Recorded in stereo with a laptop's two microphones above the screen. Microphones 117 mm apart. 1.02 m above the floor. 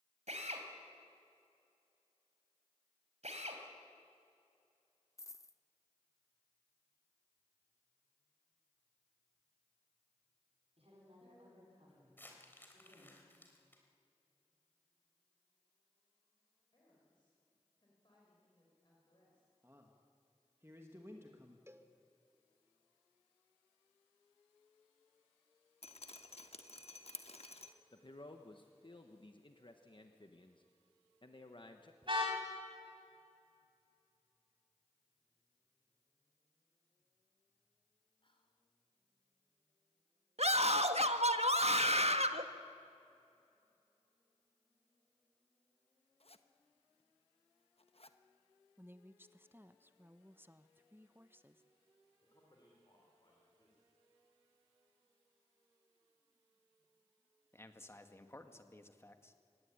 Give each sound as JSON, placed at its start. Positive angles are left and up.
{"t": 0.3, "sound": "a drill", "side_deg": -70, "distance_m": 2.5}
{"t": 5.2, "sound": "a dropped coin", "side_deg": 25, "distance_m": 0.6}
{"t": 10.8, "sound": "a woman speaking", "side_deg": -55, "distance_m": 8.5}
{"t": 12.2, "sound": "crumpling", "side_deg": 15, "distance_m": 3.5}
{"t": 16.7, "sound": "a woman speaking", "side_deg": 40, "distance_m": 4.5}
{"t": 19.6, "sound": "a man speaking", "side_deg": -20, "distance_m": 1.4}
{"t": 21.7, "sound": "a cowbell", "side_deg": -20, "distance_m": 1.6}
{"t": 25.8, "sound": "dripping", "side_deg": 60, "distance_m": 1.2}
{"t": 27.9, "sound": "a man speaking", "side_deg": 45, "distance_m": 1.1}
{"t": 32.0, "sound": "a car horn", "side_deg": -45, "distance_m": 3.0}
{"t": 38.2, "sound": "whispering", "side_deg": 45, "distance_m": 3.0}
{"t": 40.4, "sound": "a scream", "side_deg": -60, "distance_m": 1.6}
{"t": 46.2, "sound": "a zipper", "side_deg": 55, "distance_m": 1.0}
{"t": 48.8, "sound": "a woman speaking", "side_deg": -20, "distance_m": 0.9}
{"t": 52.2, "sound": "a man speaking", "side_deg": 40, "distance_m": 3.0}
{"t": 57.5, "sound": "a man speaking", "side_deg": 20, "distance_m": 1.7}